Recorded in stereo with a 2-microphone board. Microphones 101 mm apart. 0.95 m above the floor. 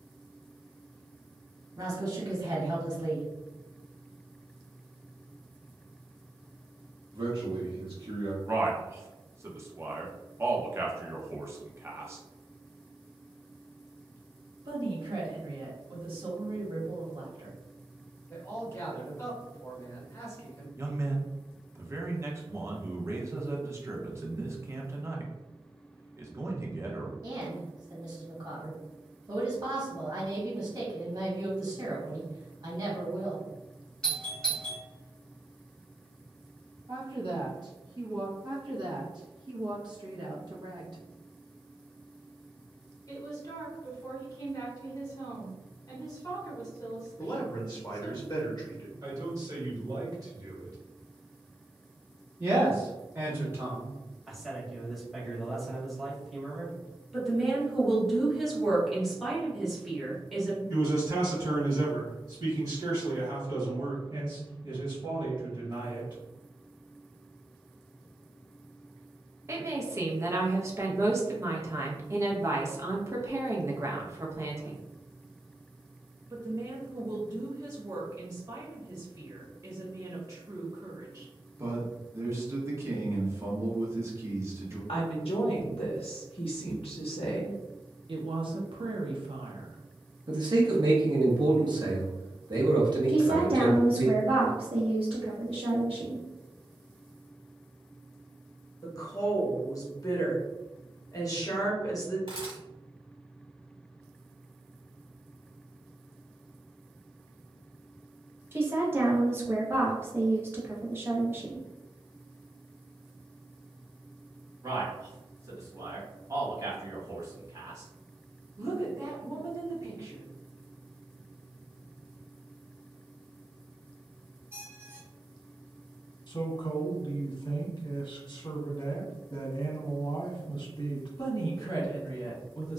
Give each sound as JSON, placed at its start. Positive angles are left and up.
{"t": 1.8, "sound": "a woman speaking", "side_deg": -40, "distance_m": 1.5}
{"t": 7.1, "sound": "a man speaking", "side_deg": -45, "distance_m": 0.9}
{"t": 8.5, "sound": "a man speaking", "side_deg": -30, "distance_m": 0.6}
{"t": 14.7, "sound": "a woman speaking", "side_deg": -55, "distance_m": 1.2}
{"t": 18.3, "sound": "a man speaking", "side_deg": 25, "distance_m": 1.1}
{"t": 20.8, "sound": "a man speaking", "side_deg": -30, "distance_m": 0.6}
{"t": 27.2, "sound": "a woman speaking", "side_deg": -40, "distance_m": 1.5}
{"t": 34.0, "sound": "a doorbell", "side_deg": 10, "distance_m": 1.3}
{"t": 36.9, "sound": "a woman speaking", "side_deg": -50, "distance_m": 1.3}
{"t": 38.4, "sound": "a woman speaking", "side_deg": -45, "distance_m": 0.6}
{"t": 43.1, "sound": "a woman speaking", "side_deg": 35, "distance_m": 1.3}
{"t": 47.2, "sound": "a man speaking", "side_deg": 40, "distance_m": 0.7}
{"t": 49.0, "sound": "a man speaking", "side_deg": -35, "distance_m": 1.4}
{"t": 52.4, "sound": "a man speaking", "side_deg": -25, "distance_m": 0.9}
{"t": 54.3, "sound": "a man speaking", "side_deg": 0, "distance_m": 1.2}
{"t": 57.1, "sound": "a woman speaking", "side_deg": 0, "distance_m": 1.1}
{"t": 60.7, "sound": "a man speaking", "side_deg": -30, "distance_m": 1.4}
{"t": 64.1, "sound": "a man speaking", "side_deg": -35, "distance_m": 1.5}
{"t": 69.5, "sound": "a woman speaking", "side_deg": -30, "distance_m": 0.7}
{"t": 76.3, "sound": "a woman speaking", "side_deg": -40, "distance_m": 0.8}
{"t": 81.6, "sound": "a man speaking", "side_deg": -30, "distance_m": 1.0}
{"t": 84.9, "sound": "a woman speaking", "side_deg": 60, "distance_m": 0.7}
{"t": 88.1, "sound": "a woman speaking", "side_deg": -60, "distance_m": 0.5}
{"t": 90.3, "sound": "a man speaking", "side_deg": -45, "distance_m": 0.8}
{"t": 93.1, "sound": "a woman speaking", "side_deg": -70, "distance_m": 0.7}
{"t": 98.8, "sound": "a woman speaking", "side_deg": 35, "distance_m": 1.0}
{"t": 102.3, "sound": "a camera shutter", "side_deg": -55, "distance_m": 1.3}
{"t": 108.5, "sound": "a woman speaking", "side_deg": -25, "distance_m": 0.8}
{"t": 114.6, "sound": "a man speaking", "side_deg": -35, "distance_m": 1.5}
{"t": 118.6, "sound": "a woman speaking", "side_deg": -30, "distance_m": 1.5}
{"t": 124.5, "sound": "a squeak", "side_deg": -20, "distance_m": 0.8}
{"t": 126.3, "sound": "a man speaking", "side_deg": 50, "distance_m": 1.0}
{"t": 131.2, "sound": "a woman speaking", "side_deg": 40, "distance_m": 1.3}